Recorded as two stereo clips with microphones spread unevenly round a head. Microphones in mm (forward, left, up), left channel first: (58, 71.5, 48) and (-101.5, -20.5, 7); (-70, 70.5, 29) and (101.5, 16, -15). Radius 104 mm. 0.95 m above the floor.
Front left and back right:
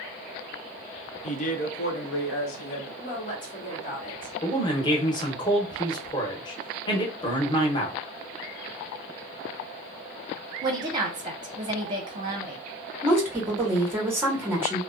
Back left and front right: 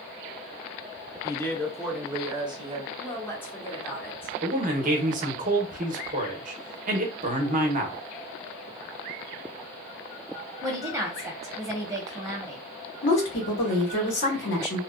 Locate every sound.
1.2 s a man speaking: 85° left, 0.9 m; by 2.9 s 30° left, 1.4 m
3.0 s a woman speaking: 75° left, 1.1 m
4.4 s a man speaking: 45° right, 0.7 m
10.6 s a woman speaking: 90° right, 0.7 m
13.0 s a woman speaking: 140° left, 1.5 m